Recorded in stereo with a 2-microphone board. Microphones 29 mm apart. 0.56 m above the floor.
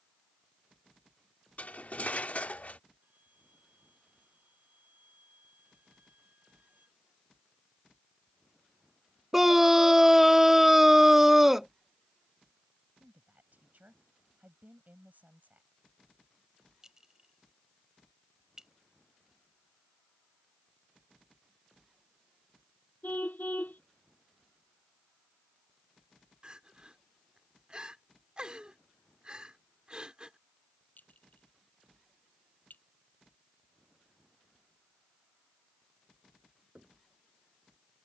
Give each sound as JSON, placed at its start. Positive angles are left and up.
{"t": 1.6, "sound": "cutlery clinking", "side_deg": 60}
{"t": 3.0, "sound": "a flute", "side_deg": -80}
{"t": 9.3, "sound": "a scream", "side_deg": -15}
{"t": 13.0, "sound": "a woman speaking", "side_deg": -70}
{"t": 16.8, "sound": "a clink", "side_deg": -15}
{"t": 23.0, "sound": "a car horn", "side_deg": 80}
{"t": 26.4, "sound": "crying", "side_deg": -35}
{"t": 31.0, "sound": "a clink", "side_deg": 80}
{"t": 36.8, "sound": "knocking", "side_deg": -40}